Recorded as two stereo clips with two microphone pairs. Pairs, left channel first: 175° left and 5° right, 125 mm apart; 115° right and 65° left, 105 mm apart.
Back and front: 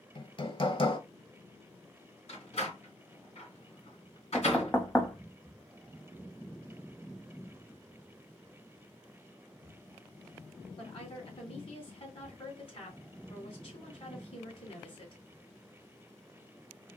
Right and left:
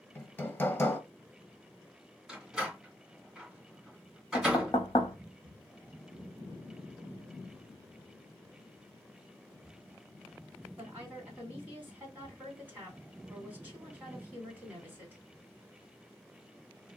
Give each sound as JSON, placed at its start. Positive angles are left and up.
{"t": 0.1, "sound": "hammering", "azimuth_deg": -170, "distance_m": 0.7}
{"t": 2.3, "sound": "a door slam", "azimuth_deg": 150, "distance_m": 2.0}
{"t": 4.3, "sound": "knocking", "azimuth_deg": -120, "distance_m": 0.9}
{"t": 10.8, "sound": "a woman speaking", "azimuth_deg": 135, "distance_m": 2.5}